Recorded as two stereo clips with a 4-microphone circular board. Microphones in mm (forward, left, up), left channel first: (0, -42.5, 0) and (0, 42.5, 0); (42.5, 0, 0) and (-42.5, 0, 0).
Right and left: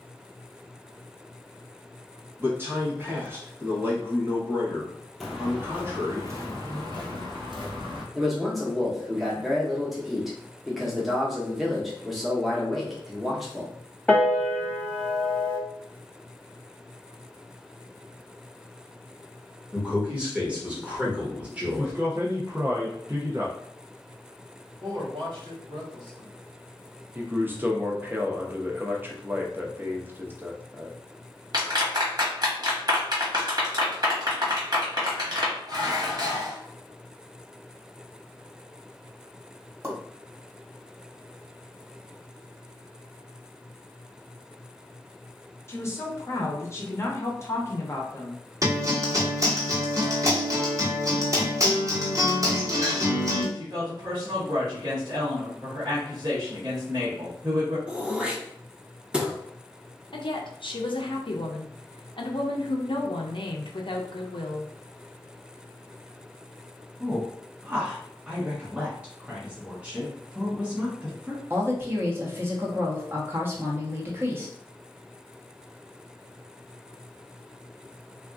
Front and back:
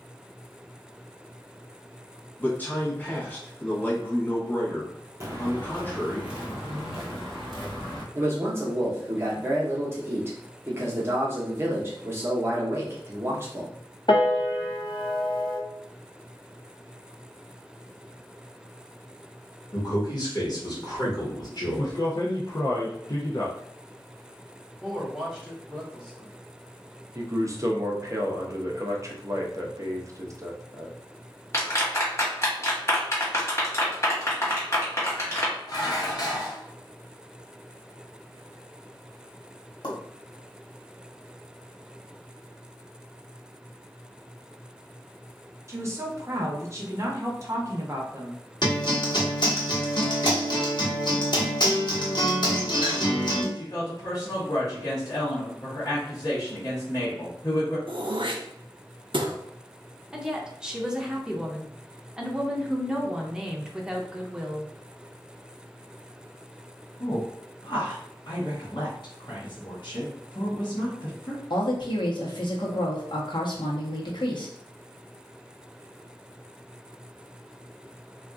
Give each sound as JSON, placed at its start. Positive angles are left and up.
{"t": 2.4, "sound": "a man speaking", "azimuth_deg": 55, "distance_m": 1.1}
{"t": 5.2, "sound": "footsteps", "azimuth_deg": -175, "distance_m": 0.9}
{"t": 8.2, "sound": "a man speaking", "azimuth_deg": 175, "distance_m": 1.0}
{"t": 14.1, "sound": "a piano", "azimuth_deg": -15, "distance_m": 1.2}
{"t": 19.7, "sound": "a man speaking", "azimuth_deg": 15, "distance_m": 1.4}
{"t": 21.7, "sound": "a man speaking", "azimuth_deg": 30, "distance_m": 0.5}
{"t": 24.8, "sound": "a man speaking", "azimuth_deg": 90, "distance_m": 1.5}
{"t": 27.1, "sound": "a man speaking", "azimuth_deg": 145, "distance_m": 0.6}
{"t": 31.5, "sound": "a clap", "azimuth_deg": 55, "distance_m": 1.4}
{"t": 35.7, "sound": "dishes clattering", "azimuth_deg": 45, "distance_m": 0.8}
{"t": 39.8, "sound": "a pop", "azimuth_deg": 30, "distance_m": 1.3}
{"t": 45.7, "sound": "a woman speaking", "azimuth_deg": -140, "distance_m": 0.8}
{"t": 48.6, "sound": "a guitar", "azimuth_deg": 35, "distance_m": 1.0}
{"t": 53.5, "sound": "a woman speaking", "azimuth_deg": 45, "distance_m": 1.0}
{"t": 57.9, "sound": "throat clearing", "azimuth_deg": 165, "distance_m": 0.6}
{"t": 60.1, "sound": "a woman speaking", "azimuth_deg": -100, "distance_m": 0.6}
{"t": 67.0, "sound": "a woman speaking", "azimuth_deg": 15, "distance_m": 1.8}
{"t": 71.5, "sound": "a woman speaking", "azimuth_deg": 25, "distance_m": 0.9}